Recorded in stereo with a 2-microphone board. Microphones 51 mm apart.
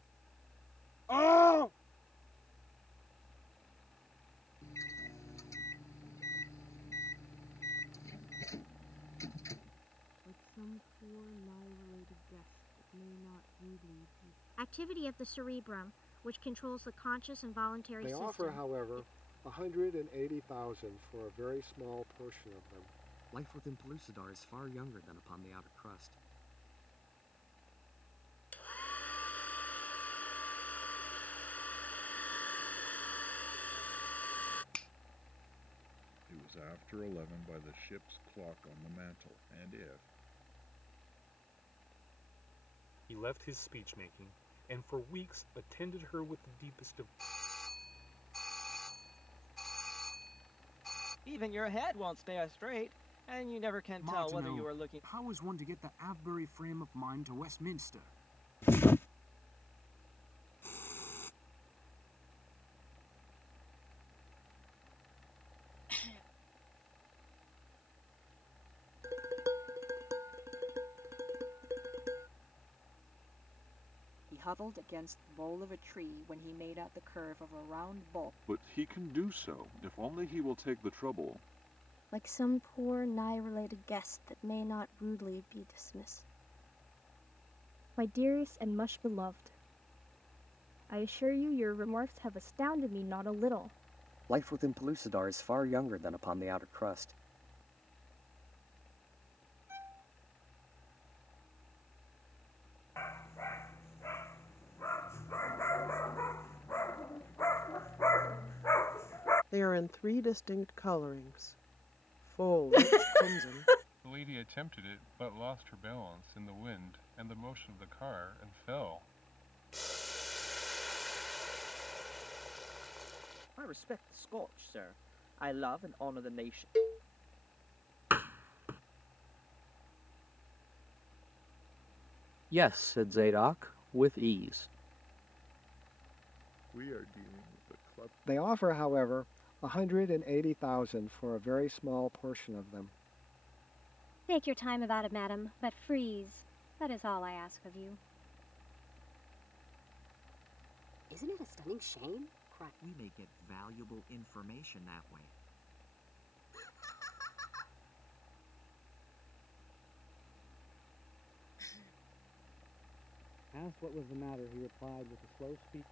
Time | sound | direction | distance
1.1 | a scream | 60° left (ahead or behind) | ?
4.6 | a microwave | 75° left (ahead or behind) | ?
10.2 | a woman speaking | 40° left (ahead or behind) | ?
14.6 | a woman speaking | 25° left (ahead or behind) | ?
18.0 | a man speaking | 35° right (ahead or behind) | ?
23.3 | a man speaking | centre (ahead or behind) | ?
28.5 | a hair dryer | 30° left (ahead or behind) | ?
34.7 | a finger snap | 25° left (ahead or behind) | ?
36.3 | a man speaking | 35° right (ahead or behind) | ?
43.1 | a man speaking | 50° left (ahead or behind) | ?
47.2 | a doorbell | 5° left (ahead or behind) | ?
51.3 | a man speaking | 10° left (ahead or behind) | ?
54.0 | a man speaking | 75° right (ahead or behind) | ?
58.6 | a thud | 50° left (ahead or behind) | ?
60.6 | a hiss | 45° left (ahead or behind) | ?
65.9 | a cough | 30° left (ahead or behind) | ?
69.0 | dishes clattering | 70° right (ahead or behind) | ?
74.3 | a woman speaking | 60° right (ahead or behind) | ?
78.5 | a man speaking | 35° right (ahead or behind) | ?
82.1 | a woman speaking | 65° left (ahead or behind) | ?
88.0 | a woman speaking | 55° right (ahead or behind) | ?
94.3 | a man speaking | 70° right (ahead or behind) | ?
99.7 | a violin | 50° right (ahead or behind) | ?
103.0 | a dog barking | 60° left (ahead or behind) | ?
109.5 | a woman speaking | 65° left (ahead or behind) | ?
112.7 | a giggle | 60° left (ahead or behind) | ?
114.0 | a man speaking | 35° right (ahead or behind) | ?
119.7 | boiling | centre (ahead or behind) | ?
123.6 | a man speaking | 35° right (ahead or behind) | ?
126.8 | a cowbell | 20° right (ahead or behind) | ?
128.1 | a door slam | 40° right (ahead or behind) | ?
132.5 | a man speaking | 45° right (ahead or behind) | ?
136.7 | a man speaking | 70° left (ahead or behind) | ?
138.3 | a man speaking | 30° left (ahead or behind) | ?
144.3 | a woman speaking | 35° left (ahead or behind) | ?
151.1 | a woman speaking | 75° right (ahead or behind) | ?
152.8 | a man speaking | 50° left (ahead or behind) | ?
156.5 | laughter | 80° left | ?
161.6 | a cough | 85° left | ?
163.5 | a man speaking | 30° left (ahead or behind) | ?